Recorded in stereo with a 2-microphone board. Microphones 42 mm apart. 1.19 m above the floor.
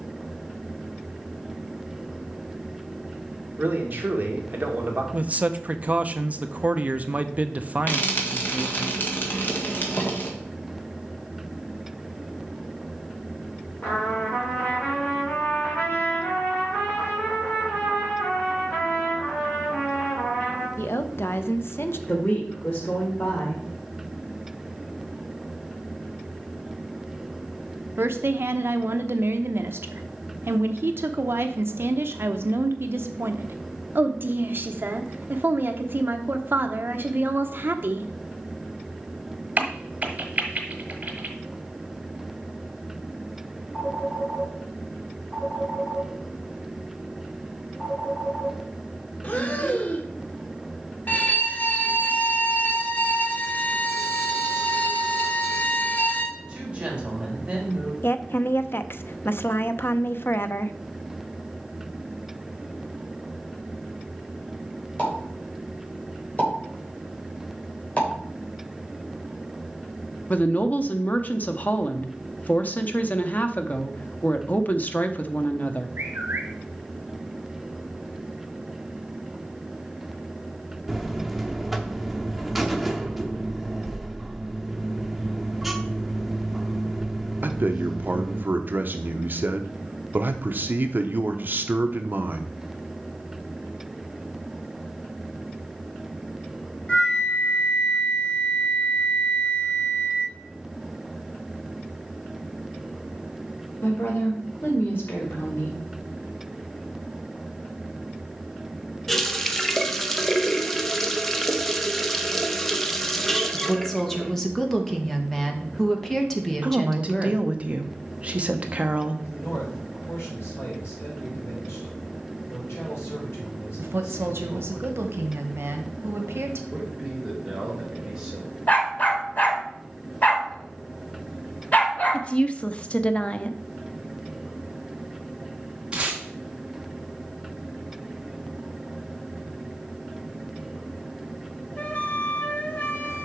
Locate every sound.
3.6 s a man speaking: 45° right (ahead or behind), 1.7 m
5.1 s a man speaking: 35° right (ahead or behind), 0.6 m
7.9 s frying: 55° left (ahead or behind), 1.6 m
13.8 s a trumpet: 45° left (ahead or behind), 4 m
20.8 s a woman speaking: 70° left (ahead or behind), 0.7 m
22.1 s a woman speaking: 55° left (ahead or behind), 2.0 m
28.0 s a woman speaking: 65° right (ahead or behind), 0.8 m
34.0 s a woman speaking: 50° right (ahead or behind), 0.9 m
39.6 s a crack: 40° right (ahead or behind), 1.2 m
43.7 s a phone ringing: 45° left (ahead or behind), 4.5 m
49.2 s breathing: 35° left (ahead or behind), 0.9 m
51.1 s a violin: 45° left (ahead or behind), 1.0 m
56.4 s a woman speaking: 20° right (ahead or behind), 3.5 m
58.0 s a woman speaking: 60° left (ahead or behind), 0.5 m
65.0 s a pop: 35° left (ahead or behind), 3.5 m
70.3 s a woman speaking: 40° left (ahead or behind), 0.8 m
76.0 s a bird: 55° right (ahead or behind), 3 m
80.9 s a buzzer: 5° right (ahead or behind), 0.7 m
87.4 s a man speaking: 45° right (ahead or behind), 0.8 m
96.9 s a flute: 30° left (ahead or behind), 1.5 m
103.8 s a woman speaking: 65° left (ahead or behind), 3 m
109.1 s a running tap: 5° left (ahead or behind), 0.7 m
113.5 s a woman speaking: 10° left (ahead or behind), 1.4 m
116.6 s a woman speaking: 30° right (ahead or behind), 1.0 m
119.2 s a man speaking: 75° left (ahead or behind), 5 m
123.8 s a woman speaking: 65° right (ahead or behind), 1.2 m
126.7 s a man speaking: 10° right (ahead or behind), 3.5 m
128.7 s a dog barking: 35° left (ahead or behind), 1.3 m
132.1 s a woman speaking: 30° left (ahead or behind), 0.5 m
135.9 s tape being pulled: 25° right (ahead or behind), 2 m
141.8 s a flute: 50° left (ahead or behind), 1.0 m